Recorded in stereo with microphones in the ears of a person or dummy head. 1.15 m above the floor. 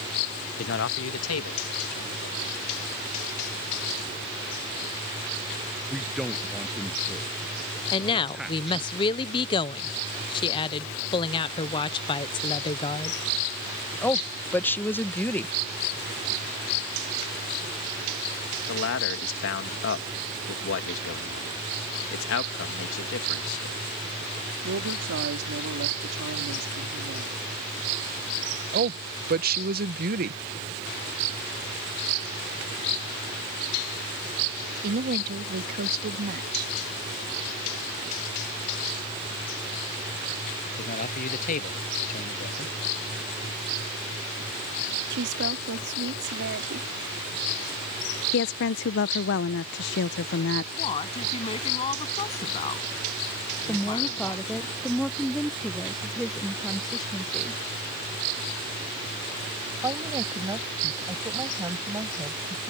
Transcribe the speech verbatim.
did not offer you the table. We don't want him to. And now we must really be going, she added, pulling out her watch by its leather guard. Oh, but she was a beauty. The ladder is bound up with what is going. Its outcome makes a difference. Wilbert's eyes never left the Chinaman's company. Oh, but she was a beauty. In the winter, we coasted much. Did not offer you the table, China Blessing. She spoke with sweet severity. She has friends who love her well enough to shield her from that. What is he making all the fuss about? The more he thought of it, the more convinced he was of his inconsistency. Finally, I could not speak. I put my hand to my head to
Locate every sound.
0.6 s a man speaking: 45° left (ahead or behind); by 2.6 s 80° left
5.9 s a man speaking: centre (ahead or behind)
7.9 s a woman speaking: 25° left (ahead or behind)
14.0 s a woman speaking: 10° left (ahead or behind)
18.7 s a man speaking: 65° left (ahead or behind)
24.6 s a woman speaking: 70° right (ahead or behind)
28.7 s a woman speaking: 45° right (ahead or behind)
34.8 s a woman speaking: 50° right (ahead or behind)
40.8 s a man speaking: 45° left (ahead or behind)
45.1 s a woman speaking: 55° right (ahead or behind)
48.3 s a woman speaking: 60° left (ahead or behind)
50.8 s a woman speaking: 30° left (ahead or behind)
53.7 s a woman speaking: 5° left (ahead or behind)
59.8 s a woman speaking: 15° right (ahead or behind)